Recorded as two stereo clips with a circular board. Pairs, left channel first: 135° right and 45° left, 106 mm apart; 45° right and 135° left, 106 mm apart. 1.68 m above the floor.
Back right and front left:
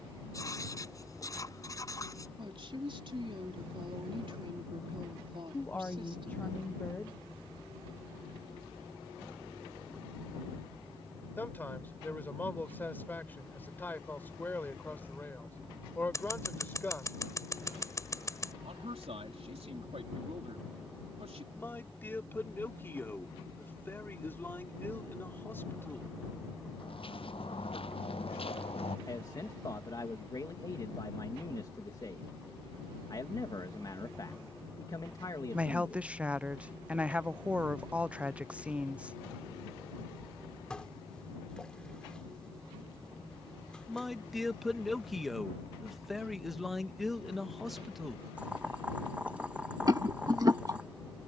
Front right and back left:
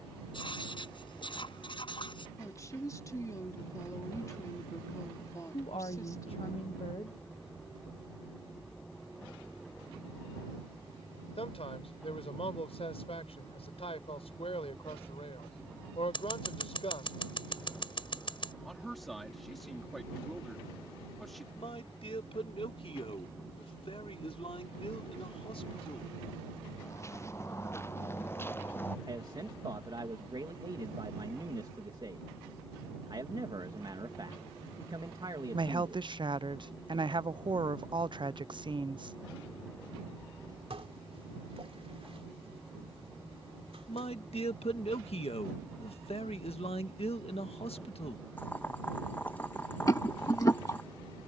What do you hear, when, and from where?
0.3 s writing: 80° right
2.4 s a woman speaking: 15° left
5.5 s a woman speaking: 65° right
11.4 s a man speaking: 60° right
16.1 s scissors: 75° right
18.6 s a man speaking: 45° left
21.5 s a man speaking: 65° right
26.8 s footsteps: 105° right; by 29.0 s 115° right
29.1 s a man speaking: 175° left
35.5 s a woman speaking: 120° left
40.7 s dishes clattering: 145° left
43.9 s a man speaking: 40° right
48.4 s boiling: 10° right
49.9 s a rattle: 5° left